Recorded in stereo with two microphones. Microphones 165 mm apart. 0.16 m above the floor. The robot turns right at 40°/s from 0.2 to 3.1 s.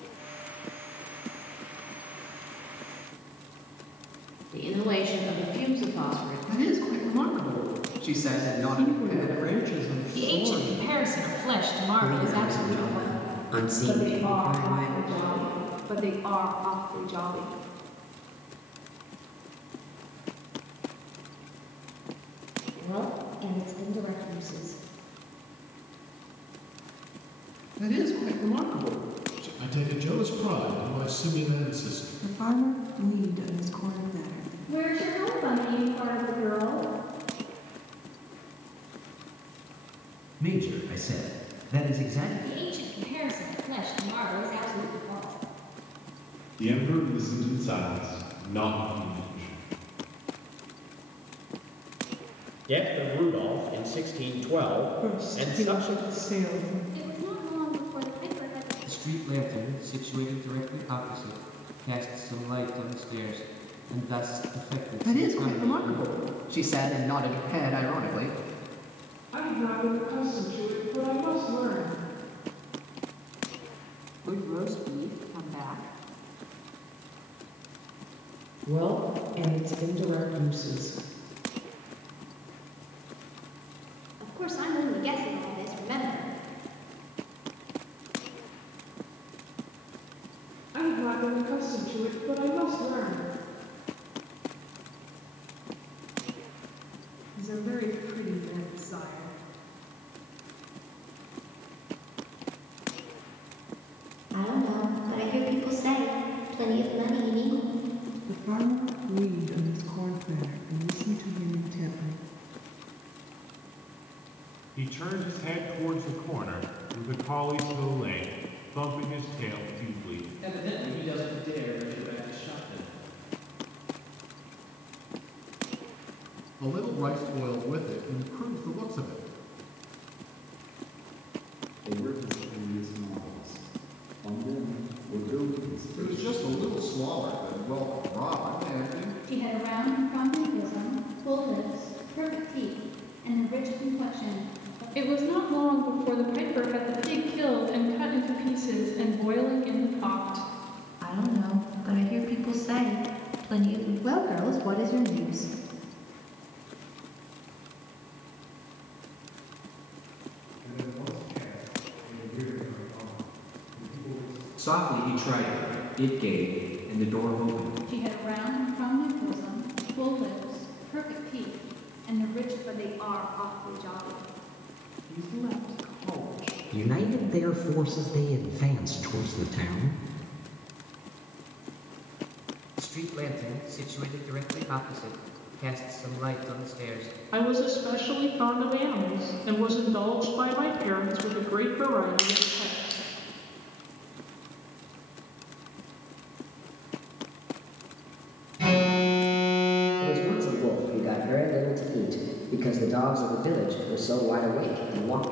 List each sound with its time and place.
4.5 s a woman speaking: 60° left (ahead or behind), 2.5 m
6.5 s a man speaking: 10° left (ahead or behind), 1.7 m
8.3 s a woman speaking: 20° left (ahead or behind), 1.3 m
10.2 s a woman speaking: 30° right (ahead or behind), 1.8 m
12.0 s a man speaking: 35° left (ahead or behind), 1.8 m
13.9 s a woman speaking: 50° left (ahead or behind), 3.5 m
15.9 s a woman speaking: 20° right (ahead or behind), 1.0 m
22.8 s a woman speaking: 35° left (ahead or behind), 1.9 m
27.8 s a man speaking: centre (ahead or behind), 2.5 m
29.6 s a man speaking: 35° right (ahead or behind), 1.8 m
32.2 s a woman speaking: 20° left (ahead or behind), 1.0 m
34.7 s a woman speaking: 35° left (ahead or behind), 1.9 m
40.4 s a man speaking: 15° right (ahead or behind), 1.2 m
42.4 s a woman speaking: 60° right (ahead or behind), 3 m
46.6 s a man speaking: 65° left (ahead or behind), 4 m
52.7 s a man speaking: 45° right (ahead or behind), 1.6 m
55.0 s a woman speaking: 5° left (ahead or behind), 3 m
56.9 s a woman speaking: 30° right (ahead or behind), 1.2 m
58.9 s a man speaking: 30° right (ahead or behind), 1.2 m
65.0 s a man speaking: 15° left (ahead or behind), 1.1 m
69.3 s a woman speaking: 45° left (ahead or behind), 4 m
74.3 s a woman speaking: 20° right (ahead or behind), 1.0 m
78.7 s a woman speaking: 45° right (ahead or behind), 2 m
84.2 s a woman speaking: 35° right (ahead or behind), 1.8 m
90.7 s a woman speaking: 20° right (ahead or behind), 2 m
97.4 s a woman speaking: 30° left (ahead or behind), 2.0 m
104.3 s a woman speaking: 45° right (ahead or behind), 3.5 m
108.3 s a woman speaking: 55° right (ahead or behind), 2.5 m
114.8 s a man speaking: 15° left (ahead or behind), 1.1 m
120.4 s a man speaking: 60° left (ahead or behind), 3 m
126.6 s a man speaking: 5° left (ahead or behind), 1.4 m
131.8 s a man speaking: 10° left (ahead or behind), 3 m
136.0 s a man speaking: 30° left (ahead or behind), 1.3 m
139.3 s a woman speaking: 45° left (ahead or behind), 3 m
144.9 s a woman speaking: 60° left (ahead or behind), 2.5 m
151.0 s a woman speaking: centre (ahead or behind), 2 m
154.0 s a woman speaking: 20° left (ahead or behind), 1.4 m
160.6 s a man speaking: 60° left (ahead or behind), 4 m
164.6 s a man speaking: 35° left (ahead or behind), 2 m
167.9 s a woman speaking: 55° left (ahead or behind), 3.5 m
172.7 s a woman speaking: 25° left (ahead or behind), 1.5 m
175.1 s a woman speaking: 10° left (ahead or behind), 1.4 m
176.7 s a man speaking: 30° left (ahead or behind), 1.3 m
182.8 s a man speaking: centre (ahead or behind), 1.1 m
187.3 s a woman speaking: 20° right (ahead or behind), 1.0 m
192.2 s crushing: 35° left (ahead or behind), 1.2 m
198.6 s an alarm: 30° right (ahead or behind), 4 m
200.0 s a man speaking: 25° left (ahead or behind), 2.5 m